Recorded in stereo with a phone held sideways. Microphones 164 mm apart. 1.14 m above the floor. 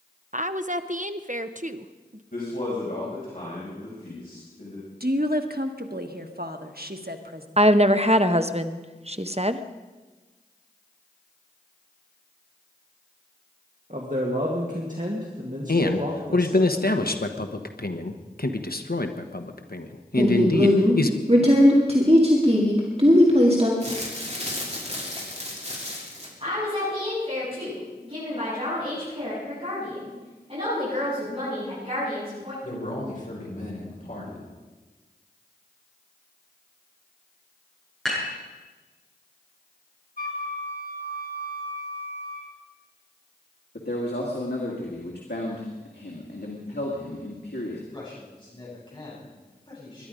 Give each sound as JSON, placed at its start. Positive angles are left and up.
{"t": 0.3, "sound": "a woman speaking", "side_deg": -50, "distance_m": 0.8}
{"t": 2.3, "sound": "a man speaking", "side_deg": 60, "distance_m": 5.0}
{"t": 5.0, "sound": "a woman speaking", "side_deg": -70, "distance_m": 1.3}
{"t": 7.6, "sound": "a woman speaking", "side_deg": -40, "distance_m": 0.7}
{"t": 13.9, "sound": "a man speaking", "side_deg": -55, "distance_m": 1.8}
{"t": 15.7, "sound": "a man speaking", "side_deg": 70, "distance_m": 1.2}
{"t": 20.1, "sound": "a woman speaking", "side_deg": -40, "distance_m": 1.9}
{"t": 23.8, "sound": "crumpling", "side_deg": -40, "distance_m": 3.0}
{"t": 26.4, "sound": "a woman speaking", "side_deg": -35, "distance_m": 7.5}
{"t": 32.6, "sound": "a man speaking", "side_deg": 50, "distance_m": 5.0}
{"t": 38.0, "sound": "dishes clattering", "side_deg": 5, "distance_m": 8.5}
{"t": 40.2, "sound": "a flute", "side_deg": 60, "distance_m": 5.0}
{"t": 43.8, "sound": "a man speaking", "side_deg": 85, "distance_m": 2.5}
{"t": 47.9, "sound": "a man speaking", "side_deg": 30, "distance_m": 9.5}